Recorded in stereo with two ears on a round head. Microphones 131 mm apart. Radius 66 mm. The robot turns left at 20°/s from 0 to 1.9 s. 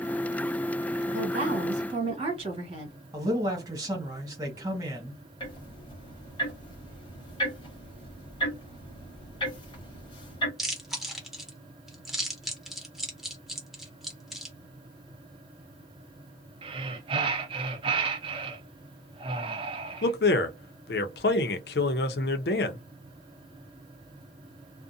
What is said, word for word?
The bowels form an arch overhead. A little after sunrise, they come in. Look there, they are playing at killing us in their den.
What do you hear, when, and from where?
1.1 s a woman speaking: 60° right (ahead or behind), 1.3 m; by 2.9 s 45° right (ahead or behind), 1.3 m
3.1 s a man speaking: 25° right (ahead or behind), 1.4 m
5.4 s ticking: 30° left (ahead or behind), 1.0 m
10.6 s chewing: centre (ahead or behind), 0.9 m
16.6 s breathing: 35° right (ahead or behind), 0.7 m
20.0 s a man speaking: 75° left (ahead or behind), 0.6 m